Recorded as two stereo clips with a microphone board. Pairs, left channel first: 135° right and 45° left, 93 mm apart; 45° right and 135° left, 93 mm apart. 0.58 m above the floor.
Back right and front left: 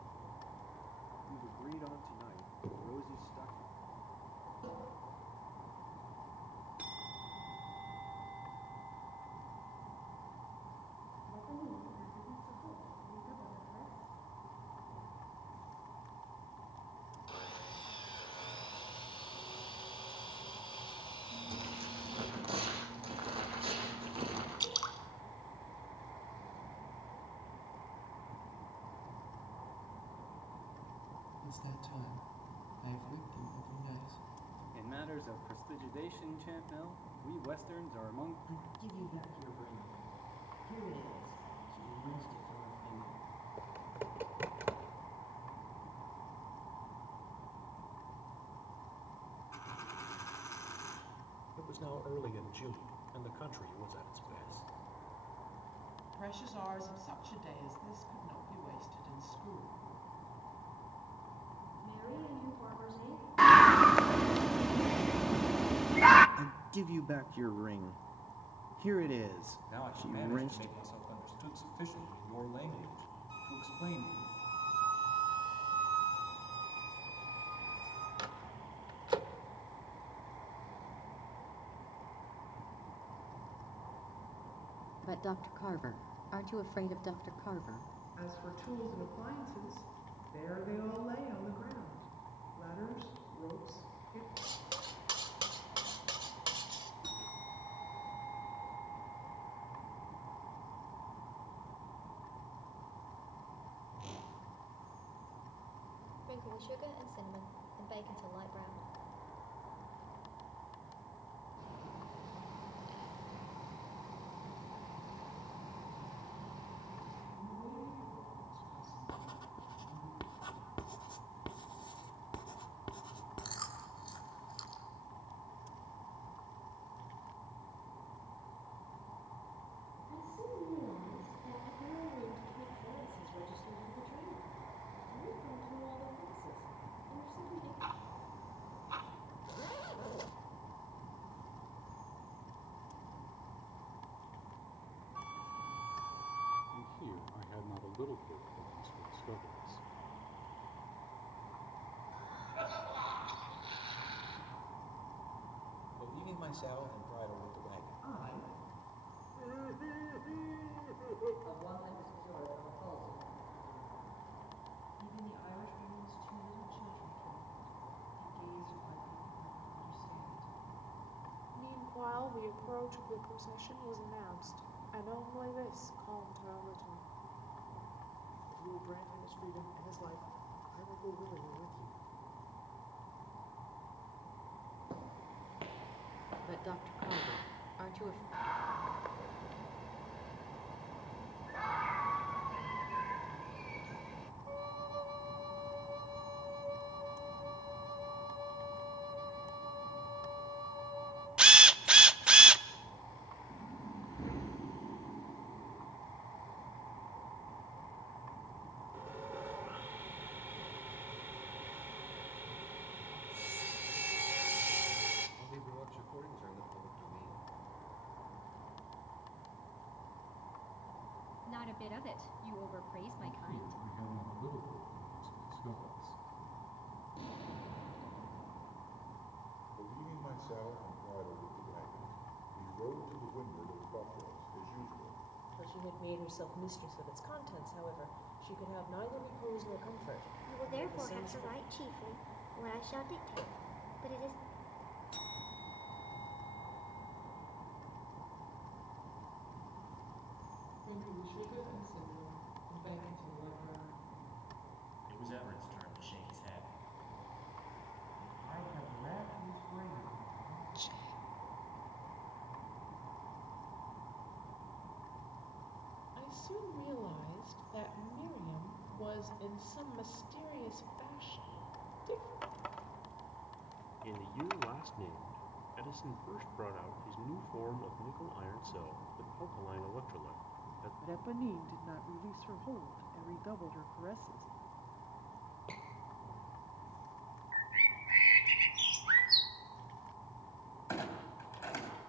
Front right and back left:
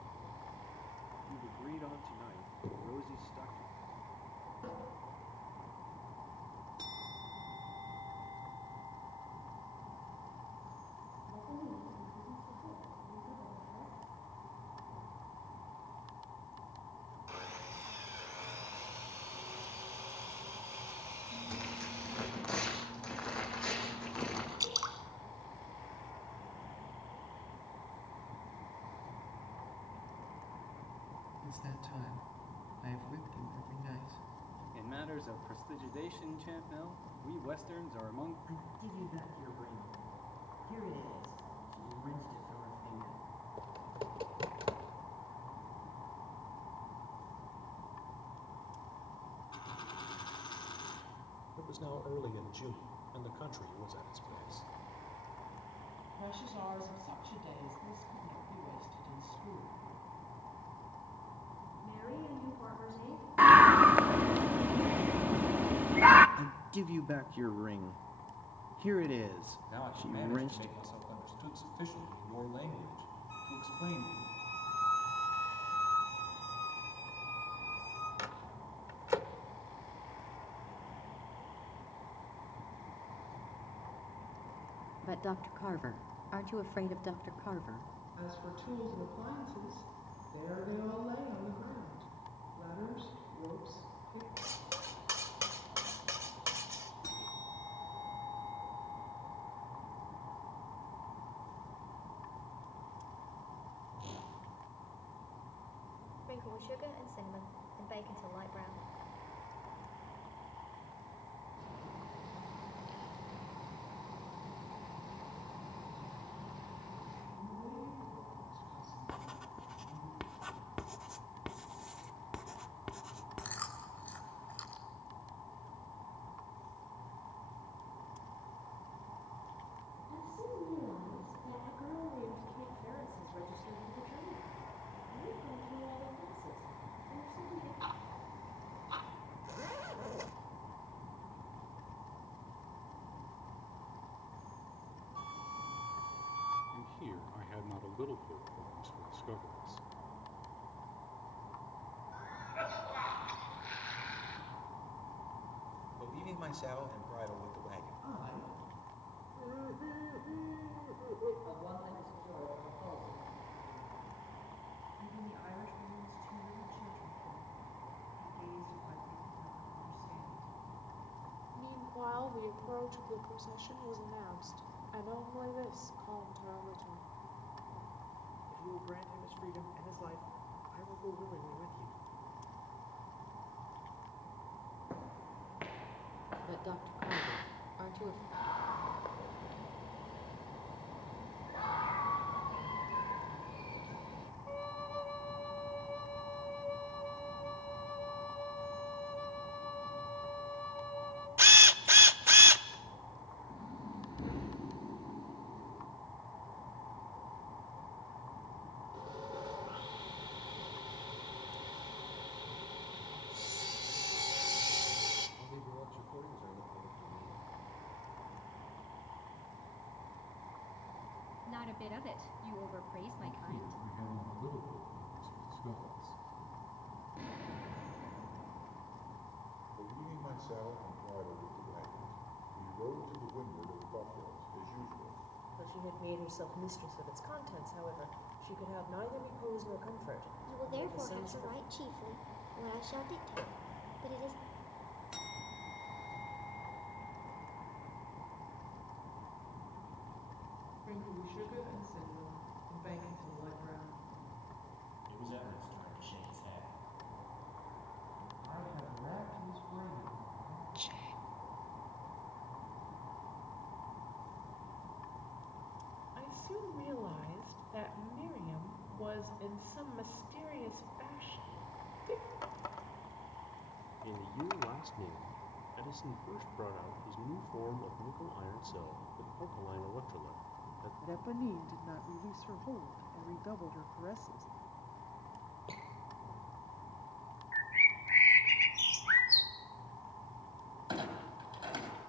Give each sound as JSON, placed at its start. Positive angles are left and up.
{"t": 1.3, "sound": "a man speaking", "azimuth_deg": -120, "distance_m": 0.9}
{"t": 2.6, "sound": "a finger snap", "azimuth_deg": -55, "distance_m": 5.0}
{"t": 4.6, "sound": "a cupboard door", "azimuth_deg": 65, "distance_m": 7.0}
{"t": 6.8, "sound": "a bell", "azimuth_deg": 115, "distance_m": 1.8}
{"t": 11.3, "sound": "a woman speaking", "azimuth_deg": 115, "distance_m": 6.5}
{"t": 17.3, "sound": "sawing", "azimuth_deg": -165, "distance_m": 3.5}
{"t": 21.3, "sound": "tearing paper", "azimuth_deg": 35, "distance_m": 8.5}
{"t": 24.6, "sound": "dripping", "azimuth_deg": -175, "distance_m": 1.7}
{"t": 31.4, "sound": "a man speaking", "azimuth_deg": -150, "distance_m": 3.5}
{"t": 34.7, "sound": "a man speaking", "azimuth_deg": 80, "distance_m": 1.3}
{"t": 38.5, "sound": "a man speaking", "azimuth_deg": -165, "distance_m": 6.5}
{"t": 43.6, "sound": "typing on a keyboard", "azimuth_deg": 110, "distance_m": 0.9}
{"t": 49.5, "sound": "a dropped coin", "azimuth_deg": -75, "distance_m": 1.9}
{"t": 51.6, "sound": "a man speaking", "azimuth_deg": -75, "distance_m": 2.5}
{"t": 56.0, "sound": "a woman speaking", "azimuth_deg": 135, "distance_m": 4.0}
{"t": 61.8, "sound": "a woman speaking", "azimuth_deg": 25, "distance_m": 7.5}
{"t": 63.4, "sound": "a scream", "azimuth_deg": 145, "distance_m": 0.7}
{"t": 66.4, "sound": "a man speaking", "azimuth_deg": 85, "distance_m": 0.6}
{"t": 69.7, "sound": "a man speaking", "azimuth_deg": -85, "distance_m": 4.0}
{"t": 73.3, "sound": "a flute", "azimuth_deg": 20, "distance_m": 7.5}
{"t": 78.2, "sound": "a microwave", "azimuth_deg": 80, "distance_m": 1.0}
{"t": 85.0, "sound": "a woman speaking", "azimuth_deg": -100, "distance_m": 0.9}
{"t": 88.2, "sound": "a woman speaking", "azimuth_deg": 165, "distance_m": 8.5}
{"t": 94.4, "sound": "cutlery clinking", "azimuth_deg": 75, "distance_m": 1.1}
{"t": 97.0, "sound": "a bell", "azimuth_deg": 10, "distance_m": 7.0}
{"t": 104.0, "sound": "a whoosh", "azimuth_deg": 125, "distance_m": 3.0}
{"t": 106.3, "sound": "a woman speaking", "azimuth_deg": 20, "distance_m": 2.0}
{"t": 111.6, "sound": "boiling", "azimuth_deg": 95, "distance_m": 8.5}
{"t": 117.3, "sound": "a woman speaking", "azimuth_deg": 90, "distance_m": 8.0}
{"t": 119.1, "sound": "writing", "azimuth_deg": -145, "distance_m": 0.9}
{"t": 123.4, "sound": "chewing", "azimuth_deg": -115, "distance_m": 3.0}
{"t": 130.1, "sound": "a woman speaking", "azimuth_deg": 105, "distance_m": 9.5}
{"t": 131.7, "sound": "a woman speaking", "azimuth_deg": 70, "distance_m": 8.5}
{"t": 137.8, "sound": "ticking", "azimuth_deg": 95, "distance_m": 1.1}
{"t": 139.4, "sound": "a zipper", "azimuth_deg": -170, "distance_m": 1.2}
{"t": 145.2, "sound": "a flute", "azimuth_deg": 120, "distance_m": 3.5}
{"t": 146.7, "sound": "a man speaking", "azimuth_deg": -140, "distance_m": 1.3}
{"t": 152.1, "sound": "a cough", "azimuth_deg": 30, "distance_m": 8.0}
{"t": 156.0, "sound": "a man speaking", "azimuth_deg": -140, "distance_m": 3.0}
{"t": 158.0, "sound": "a woman speaking", "azimuth_deg": 160, "distance_m": 7.5}
{"t": 159.4, "sound": "laughter", "azimuth_deg": 130, "distance_m": 2.0}
{"t": 161.4, "sound": "a man speaking", "azimuth_deg": 170, "distance_m": 7.5}
{"t": 165.0, "sound": "a woman speaking", "azimuth_deg": -165, "distance_m": 4.0}
{"t": 171.6, "sound": "a woman speaking", "azimuth_deg": 95, "distance_m": 1.3}
{"t": 178.5, "sound": "a man speaking", "azimuth_deg": -110, "distance_m": 2.0}
{"t": 184.9, "sound": "footsteps", "azimuth_deg": 65, "distance_m": 1.3}
{"t": 186.4, "sound": "a woman speaking", "azimuth_deg": 130, "distance_m": 2.0}
{"t": 188.3, "sound": "a scream", "azimuth_deg": -50, "distance_m": 3.0}
{"t": 194.5, "sound": "a flute", "azimuth_deg": 25, "distance_m": 1.4}
{"t": 201.4, "sound": "a drill", "azimuth_deg": 115, "distance_m": 0.5}
{"t": 203.5, "sound": "a whoosh", "azimuth_deg": -85, "distance_m": 3.0}
{"t": 208.9, "sound": "sawing", "azimuth_deg": 110, "distance_m": 1.5}
{"t": 215.4, "sound": "a man speaking", "azimuth_deg": -45, "distance_m": 2.5}
{"t": 221.5, "sound": "a woman speaking", "azimuth_deg": 175, "distance_m": 1.0}
{"t": 223.2, "sound": "a man speaking", "azimuth_deg": -85, "distance_m": 5.0}
{"t": 227.2, "sound": "an explosion", "azimuth_deg": -155, "distance_m": 6.0}
{"t": 229.8, "sound": "a man speaking", "azimuth_deg": 175, "distance_m": 2.5}
{"t": 235.6, "sound": "a woman speaking", "azimuth_deg": -175, "distance_m": 2.0}
{"t": 240.5, "sound": "a woman speaking", "azimuth_deg": 150, "distance_m": 1.6}
{"t": 243.4, "sound": "a gunshot", "azimuth_deg": -115, "distance_m": 0.8}
{"t": 245.1, "sound": "a bell", "azimuth_deg": -140, "distance_m": 3.5}
{"t": 250.9, "sound": "a woman speaking", "azimuth_deg": 70, "distance_m": 9.0}
{"t": 255.1, "sound": "a man speaking", "azimuth_deg": 135, "distance_m": 8.5}
{"t": 258.4, "sound": "a man speaking", "azimuth_deg": 105, "distance_m": 4.0}
{"t": 260.8, "sound": "whispering", "azimuth_deg": -150, "distance_m": 0.9}
{"t": 266.2, "sound": "a woman speaking", "azimuth_deg": -160, "distance_m": 2.5}
{"t": 272.4, "sound": "a running tap", "azimuth_deg": -60, "distance_m": 0.7}
{"t": 274.0, "sound": "a man speaking", "azimuth_deg": -60, "distance_m": 1.2}
{"t": 281.0, "sound": "a woman speaking", "azimuth_deg": -10, "distance_m": 0.7}
{"t": 285.7, "sound": "a squeak", "azimuth_deg": 145, "distance_m": 2.5}
{"t": 287.5, "sound": "a bird", "azimuth_deg": 10, "distance_m": 0.7}
{"t": 290.9, "sound": "a clunk", "azimuth_deg": 165, "distance_m": 4.0}